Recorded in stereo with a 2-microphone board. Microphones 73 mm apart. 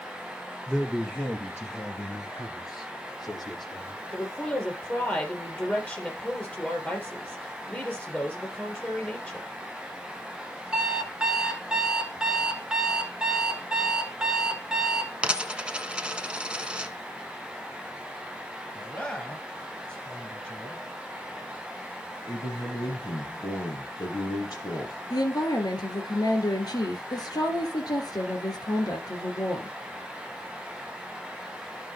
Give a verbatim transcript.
They'll be handy to have in their covers, says Gaston. For the foils of pride in the direction opposed to our vices lead us to those of a contrary nature. Abraham Lincoln, born February twelfth. The environment of the Commander-in-Chief is strongly suggestive of his conduct of the war.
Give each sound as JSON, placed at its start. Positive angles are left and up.
{"t": 0.7, "sound": "a man speaking", "side_deg": 5, "distance_m": 1.9}
{"t": 4.1, "sound": "a woman speaking", "side_deg": 20, "distance_m": 4.0}
{"t": 10.7, "sound": "an alarm clock", "side_deg": -5, "distance_m": 1.2}
{"t": 15.2, "sound": "a dropped coin", "side_deg": -15, "distance_m": 0.7}
{"t": 18.8, "sound": "a man speaking", "side_deg": 20, "distance_m": 2.5}
{"t": 22.3, "sound": "a man speaking", "side_deg": 55, "distance_m": 4.5}
{"t": 25.1, "sound": "a woman speaking", "side_deg": 65, "distance_m": 2.5}